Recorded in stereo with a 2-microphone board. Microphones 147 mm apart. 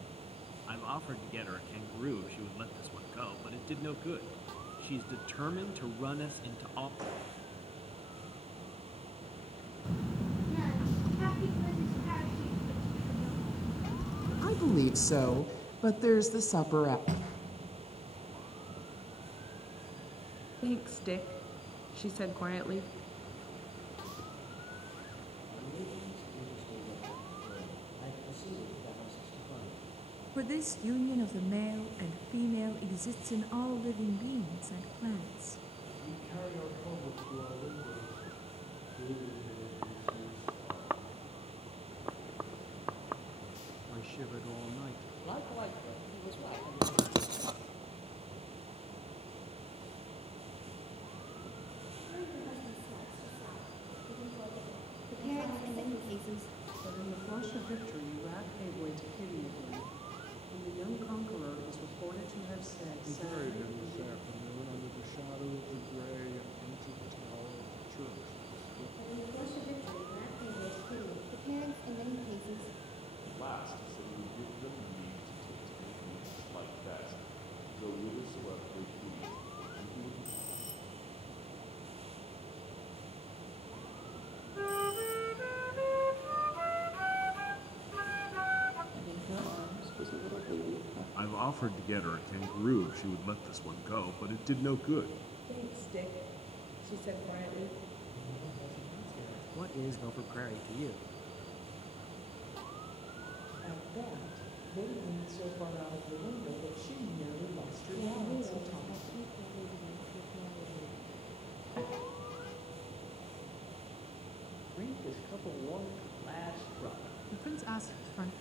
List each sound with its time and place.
0.7 s a man speaking: 10° right (ahead or behind), 1.1 m
7.0 s a gunshot: 25° right (ahead or behind), 5 m
9.8 s a child speaking: centre (ahead or behind), 0.6 m
14.4 s a woman speaking: 25° left (ahead or behind), 1.1 m
17.1 s knocking: 60° right (ahead or behind), 3.5 m
20.6 s a woman speaking: 5° left (ahead or behind), 1.3 m
25.5 s a man speaking: 45° left (ahead or behind), 8.5 m
30.4 s a woman speaking: 20° right (ahead or behind), 1.5 m
36.0 s a man speaking: 10° left (ahead or behind), 8 m
39.8 s knocking: 15° right (ahead or behind), 0.7 m
43.9 s a man speaking: centre (ahead or behind), 1.7 m
45.2 s a man speaking: 45° left (ahead or behind), 4.5 m
46.8 s writing: 30° right (ahead or behind), 1.6 m
52.1 s a woman speaking: 25° right (ahead or behind), 10 m
55.1 s a woman speaking: centre (ahead or behind), 4 m
56.8 s a woman speaking: 5° left (ahead or behind), 7.5 m
63.0 s a man speaking: 25° right (ahead or behind), 2.5 m
69.0 s a woman speaking: 80° left, 9.5 m
71.3 s a woman speaking: 70° right (ahead or behind), 4.5 m
73.3 s a man speaking: 35° left (ahead or behind), 6 m
80.2 s a bell: 60° left (ahead or behind), 1.5 m
84.5 s a flute: 10° right (ahead or behind), 1.1 m
88.9 s a woman speaking: 35° right (ahead or behind), 5.5 m
91.2 s a man speaking: 25° left (ahead or behind), 1.1 m
95.5 s a woman speaking: 75° right (ahead or behind), 6 m
98.1 s a man speaking: 55° left (ahead or behind), 7.5 m
99.5 s a man speaking: 20° left (ahead or behind), 1.3 m
103.6 s a woman speaking: centre (ahead or behind), 8 m
108.0 s a woman speaking: 35° left (ahead or behind), 3 m
111.8 s a guitar: 15° right (ahead or behind), 7 m
114.8 s a man speaking: 10° left (ahead or behind), 5.5 m
117.3 s a woman speaking: 20° left (ahead or behind), 1.0 m